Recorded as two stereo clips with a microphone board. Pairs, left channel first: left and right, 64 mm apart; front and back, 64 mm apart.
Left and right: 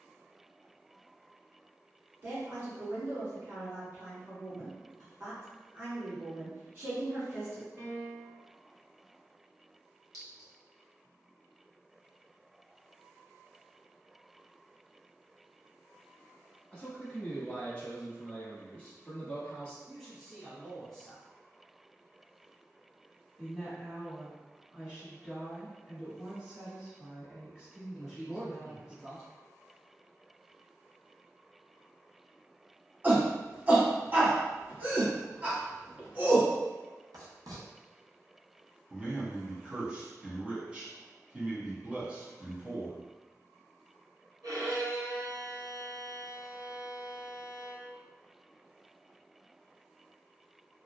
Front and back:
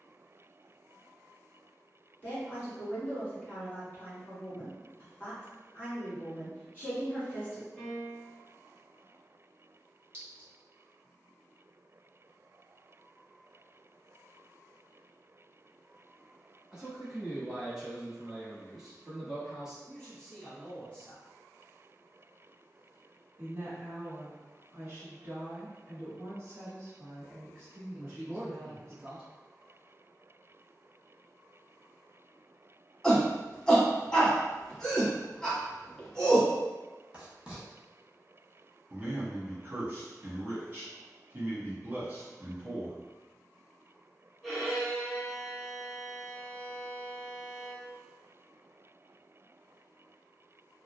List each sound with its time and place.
2.2 s a woman speaking: 60° right, 1.9 m
7.8 s a piano: 90° right, 1.4 m
10.1 s a clink: 65° right, 1.4 m
16.7 s a man speaking: 120° left, 1.0 m
19.9 s a man speaking: 15° left, 1.2 m
23.4 s a woman speaking: 165° right, 1.1 m
27.9 s a man speaking: 160° right, 1.0 m
33.0 s a shout: 65° right, 1.1 m
37.1 s writing: 100° right, 1.4 m
38.9 s a man speaking: 150° right, 1.4 m
44.4 s a violin: 85° right, 1.6 m